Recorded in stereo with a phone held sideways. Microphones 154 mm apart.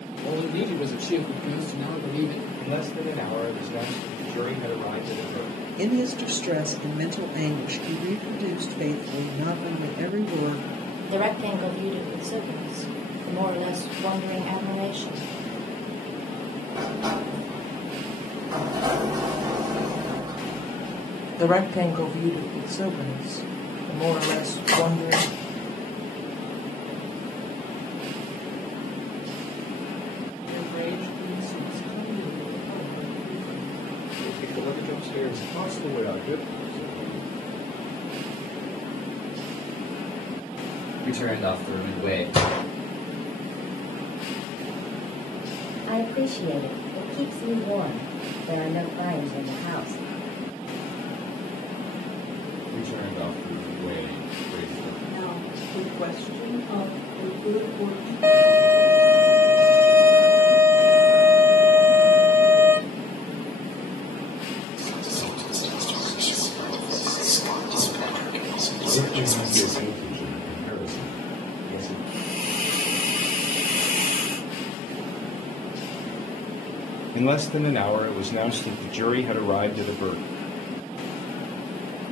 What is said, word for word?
All he needed was a cheerful peace, and I believe it. In less than an hour, it was done. The jury had arrived at a verdict. In his distress and mental anguish, he reproduced faithfully not only every word. The rectangle viewed it with siblings, the more or less wondering admiration. The rectangle viewed it with siblings, the more or less wondering. That's the way I did it. We turned off the room and waved. I appreciate it. It keeps me warm. There are no fires in the house. We turned off the room and waved. Now, the question of a good or evil. In less than an hour, it was announced that the jury had arrived at a verdict.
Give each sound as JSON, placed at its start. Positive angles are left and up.
{"t": 0.2, "sound": "a man speaking", "side_deg": 65, "distance_m": 1.5}
{"t": 2.6, "sound": "a man speaking", "side_deg": 75, "distance_m": 3.0}
{"t": 5.8, "sound": "a woman speaking", "side_deg": -80, "distance_m": 0.6}
{"t": 11.1, "sound": "a woman speaking", "side_deg": -45, "distance_m": 0.8}
{"t": 16.7, "sound": "a sliding door", "side_deg": -25, "distance_m": 0.8}
{"t": 21.4, "sound": "a woman speaking", "side_deg": 20, "distance_m": 0.8}
{"t": 24.2, "sound": "chopping", "side_deg": 70, "distance_m": 1.2}
{"t": 30.5, "sound": "a woman speaking", "side_deg": 75, "distance_m": 3.5}
{"t": 34.2, "sound": "a man speaking", "side_deg": 80, "distance_m": 3.5}
{"t": 35.5, "sound": "a man speaking", "side_deg": 45, "distance_m": 0.6}
{"t": 41.0, "sound": "a man speaking", "side_deg": 80, "distance_m": 2.5}
{"t": 42.4, "sound": "a gunshot", "side_deg": 40, "distance_m": 1.0}
{"t": 45.9, "sound": "a woman speaking", "side_deg": 80, "distance_m": 4.0}
{"t": 52.7, "sound": "a man speaking", "side_deg": 80, "distance_m": 2.5}
{"t": 55.1, "sound": "a woman speaking", "side_deg": 85, "distance_m": 2.5}
{"t": 58.2, "sound": "a violin", "side_deg": -15, "distance_m": 0.6}
{"t": 64.8, "sound": "whispering", "side_deg": 40, "distance_m": 1.4}
{"t": 68.8, "sound": "a man speaking", "side_deg": 70, "distance_m": 2.0}
{"t": 72.1, "sound": "a hiss", "side_deg": 70, "distance_m": 1.6}
{"t": 77.2, "sound": "a man speaking", "side_deg": 45, "distance_m": 0.5}